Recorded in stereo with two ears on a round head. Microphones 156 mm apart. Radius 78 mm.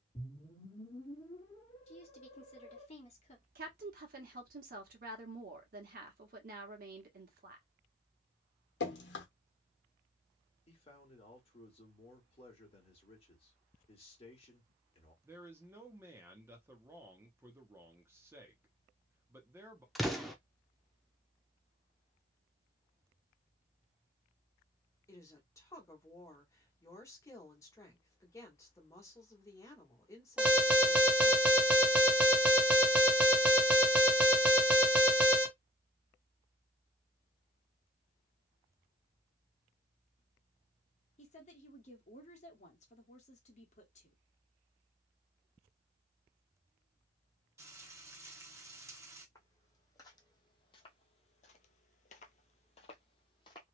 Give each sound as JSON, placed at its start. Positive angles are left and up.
{"t": 0.1, "sound": "a whoosh", "side_deg": 25, "distance_m": 1.4}
{"t": 1.9, "sound": "a woman speaking", "side_deg": 40, "distance_m": 1.5}
{"t": 3.5, "sound": "a woman speaking", "side_deg": -55, "distance_m": 1.3}
{"t": 8.8, "sound": "dripping", "side_deg": 70, "distance_m": 1.0}
{"t": 10.7, "sound": "a man speaking", "side_deg": 35, "distance_m": 1.7}
{"t": 15.2, "sound": "a man speaking", "side_deg": -15, "distance_m": 0.8}
{"t": 19.9, "sound": "an explosion", "side_deg": 0, "distance_m": 0.7}
{"t": 25.1, "sound": "a woman speaking", "side_deg": 15, "distance_m": 1.2}
{"t": 30.4, "sound": "an alarm", "side_deg": -10, "distance_m": 1.0}
{"t": 41.2, "sound": "a woman speaking", "side_deg": 40, "distance_m": 1.3}
{"t": 47.6, "sound": "frying", "side_deg": -15, "distance_m": 1.9}
{"t": 49.4, "sound": "footsteps", "side_deg": 15, "distance_m": 1.5}